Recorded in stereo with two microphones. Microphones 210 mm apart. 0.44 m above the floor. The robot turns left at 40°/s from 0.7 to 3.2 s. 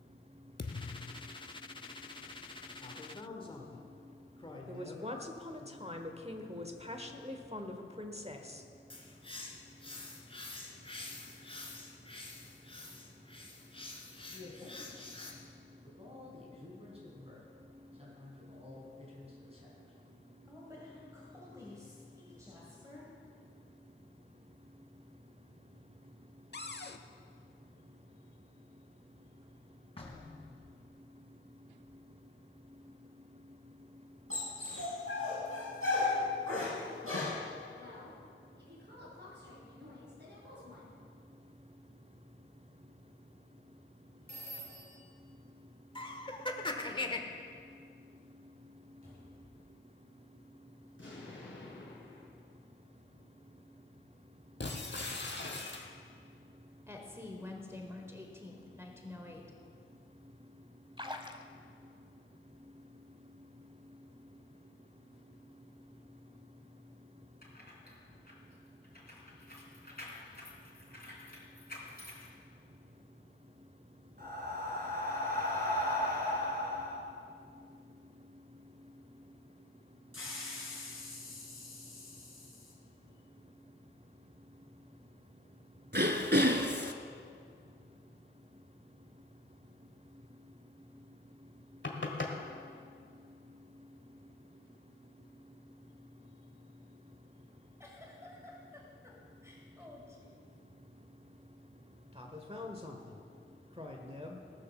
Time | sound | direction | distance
0.6 | a thud | 55° left (ahead or behind) | 0.7 m
2.8 | a man speaking | 35° left (ahead or behind) | 1.6 m
4.7 | a man speaking | 30° right (ahead or behind) | 1.1 m
8.9 | a bird | 25° left (ahead or behind) | 1.8 m
14.3 | a man speaking | 30° right (ahead or behind) | 4 m
20.5 | a woman speaking | 15° right (ahead or behind) | 2.5 m
26.5 | a cupboard door | 55° left (ahead or behind) | 0.7 m
30.0 | knocking | 25° left (ahead or behind) | 3 m
34.3 | a dog barking | 85° right | 6 m
37.8 | a woman speaking | 55° right (ahead or behind) | 6 m
44.3 | a phone ringing | 50° left (ahead or behind) | 3 m
46.0 | laughter | 25° left (ahead or behind) | 1.2 m
49.0 | a cupboard door | 30° right (ahead or behind) | 6 m
50.9 | an explosion | 65° left (ahead or behind) | 4 m
54.6 | breaking glass | 60° left (ahead or behind) | 1.7 m
56.9 | a woman speaking | 10° right (ahead or behind) | 1.3 m
61.0 | a splash | 25° right (ahead or behind) | 0.9 m
67.4 | keys jangling | 45° left (ahead or behind) | 3 m
74.2 | breathing | 50° right (ahead or behind) | 3 m
80.1 | a hiss | 85° left | 3 m
85.9 | throat clearing | 55° right (ahead or behind) | 0.8 m
91.8 | knocking | 65° left (ahead or behind) | 1.5 m
97.8 | a giggle | 15° right (ahead or behind) | 2.5 m
102.1 | a man speaking | 30° right (ahead or behind) | 1.2 m